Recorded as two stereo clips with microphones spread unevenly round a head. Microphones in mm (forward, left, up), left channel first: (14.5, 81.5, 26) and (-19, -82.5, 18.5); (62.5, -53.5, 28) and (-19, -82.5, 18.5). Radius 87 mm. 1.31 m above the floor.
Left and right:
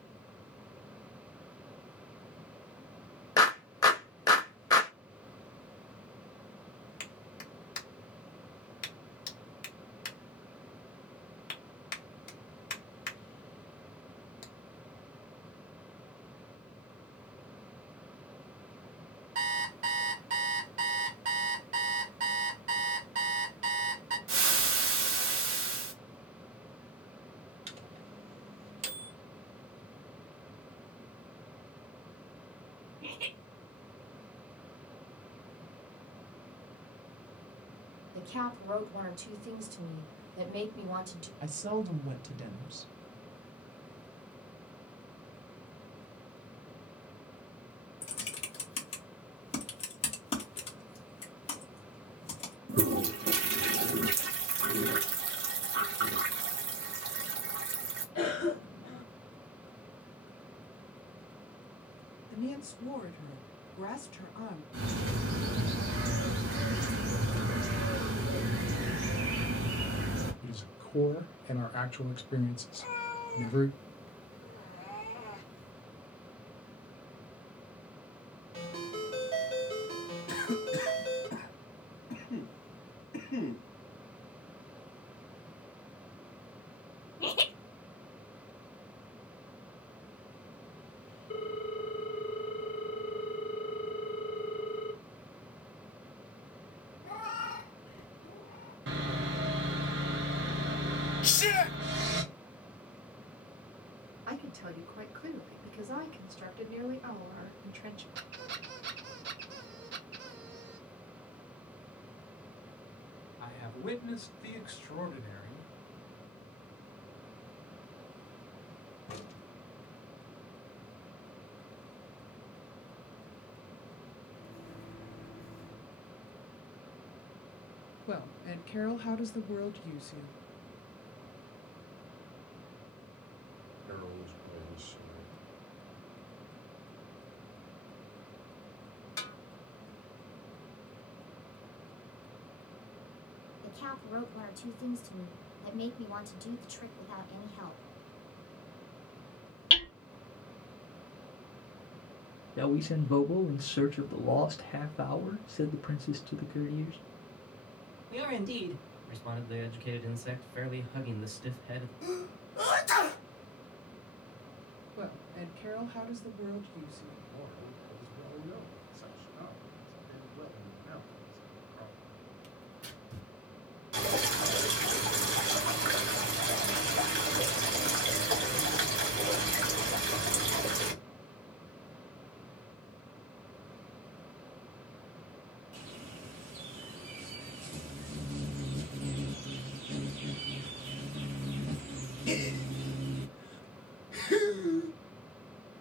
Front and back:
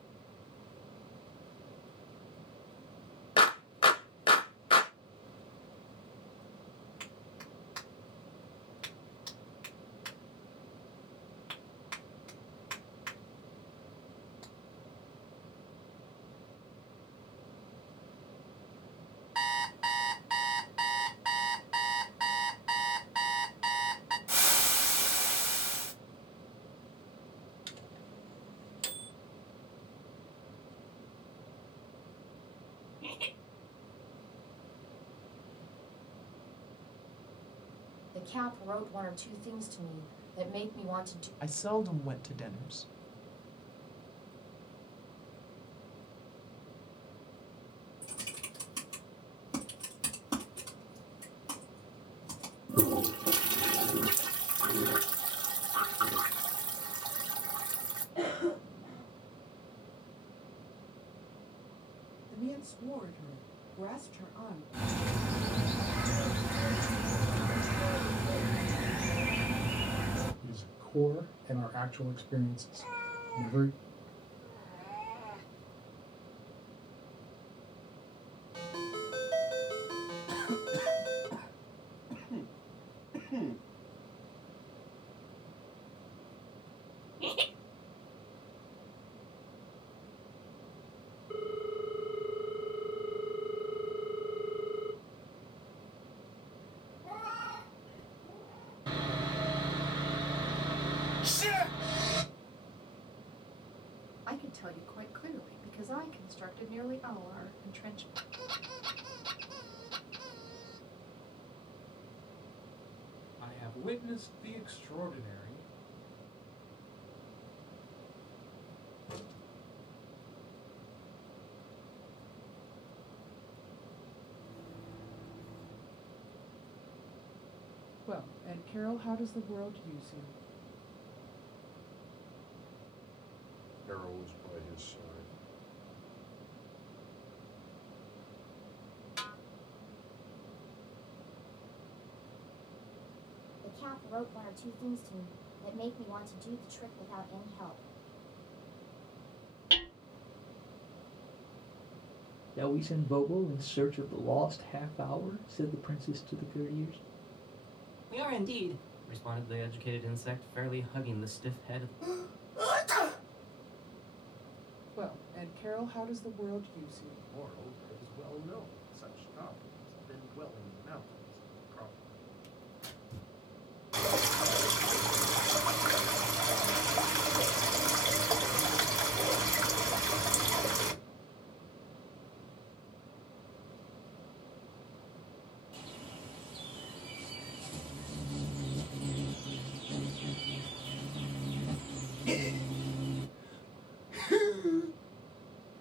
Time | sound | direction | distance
3.4 | a clap | 10° left | 0.6 m
7.0 | a clap | 120° left | 0.9 m
19.4 | an alarm clock | 80° right | 0.7 m
24.3 | frying | 95° right | 1.3 m
27.7 | a microwave | 155° right | 0.7 m
33.0 | laughter | 140° right | 1.6 m
38.1 | a woman speaking | 125° right | 1.4 m
41.4 | a woman speaking | 60° right | 0.8 m
48.0 | typing on a keyboard | 130° left | 0.9 m
52.7 | a toilet flushing | 130° right | 0.7 m
58.1 | a cough | 75° left | 1.0 m
62.3 | a woman speaking | 95° left | 1.0 m
64.7 | a bird | 90° right | 1.6 m
70.4 | a man speaking | 140° left | 0.8 m
72.7 | a cat meowing | 115° left | 0.6 m
78.5 | a ringtone | 150° right | 1.1 m
80.3 | a cough | 115° left | 1.4 m
87.2 | laughter | 150° left | 0.5 m
91.3 | a ringtone | 90° left | 0.6 m
97.0 | a cat meowing | 80° left | 0.8 m
98.9 | sawing | 125° right | 0.9 m
101.2 | a shout | 115° left | 0.6 m
104.3 | a woman speaking | 140° right | 1.7 m
108.2 | a squeak | 130° right | 0.5 m
113.4 | a man speaking | 55° left | 1.1 m
119.1 | a crack | 25° left | 0.5 m
124.4 | a microwave | 55° left | 0.6 m
128.1 | a woman speaking | 115° left | 0.5 m
133.9 | a man speaking | 110° right | 0.9 m
139.2 | a snare drum | 110° left | 0.8 m
143.6 | a woman speaking | 90° left | 0.9 m
149.7 | hammering | 130° left | 1.0 m
152.6 | a man speaking | 75° left | 0.5 m
158.1 | a man speaking | 140° right | 1.6 m
162.0 | a sneeze | 105° left | 1.1 m
165.0 | a woman speaking | 120° right | 1.3 m
167.3 | a man speaking | 90° right | 1.3 m
172.4 | tearing paper | 120° right | 0.8 m
173.9 | dripping | 110° right | 1.5 m
185.7 | a bird | 150° right | 1.0 m
192.3 | a gasp | 120° left | 1.2 m